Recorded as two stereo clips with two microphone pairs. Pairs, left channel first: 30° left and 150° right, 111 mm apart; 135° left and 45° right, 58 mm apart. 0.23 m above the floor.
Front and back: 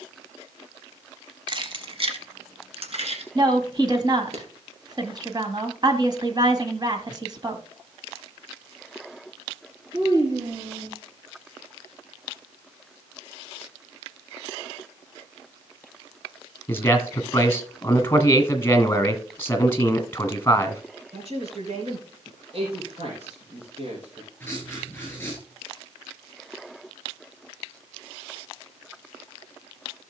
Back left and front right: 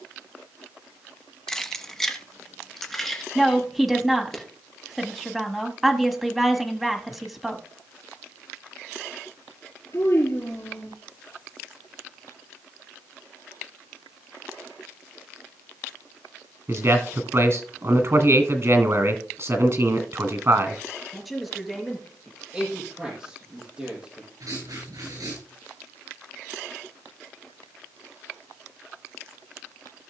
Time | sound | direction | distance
1.5 | keys jangling | 150° right | 1.0 m
3.4 | a woman speaking | 135° right | 1.3 m
9.9 | a child speaking | 175° left | 3.5 m
16.7 | a man speaking | 30° right | 1.8 m
21.1 | a man speaking | 135° right | 3.5 m
22.5 | a man speaking | 115° right | 5 m
24.4 | writing | 45° right | 6.5 m